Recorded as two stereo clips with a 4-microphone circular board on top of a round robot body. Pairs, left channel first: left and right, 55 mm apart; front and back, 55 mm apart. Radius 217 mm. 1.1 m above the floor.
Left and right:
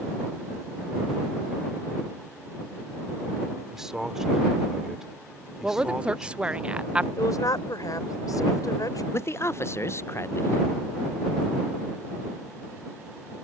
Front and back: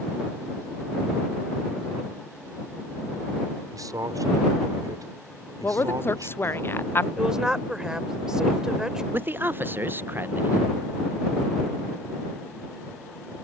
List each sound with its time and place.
3.7 s a man speaking: 175° right
5.6 s a woman speaking: 30° right
7.2 s a woman speaking: 100° left
9.1 s a man speaking: 125° left